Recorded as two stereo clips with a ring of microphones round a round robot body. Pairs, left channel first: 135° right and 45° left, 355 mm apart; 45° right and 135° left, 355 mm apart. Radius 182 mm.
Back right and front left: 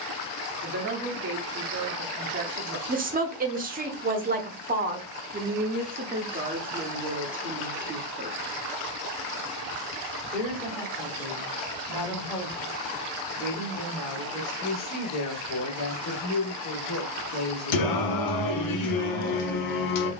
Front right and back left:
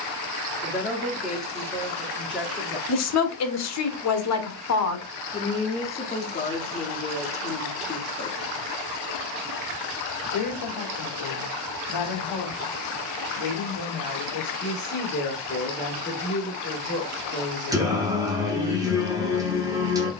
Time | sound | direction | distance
0.6 | a woman speaking | 50° left | 1.0 m
2.9 | a woman speaking | 15° right | 0.9 m
5.3 | a woman speaking | 10° left | 0.9 m
10.3 | a woman speaking | 65° right | 2 m
14.6 | a woman speaking | 100° right | 1.3 m
17.7 | singing | 145° right | 1.0 m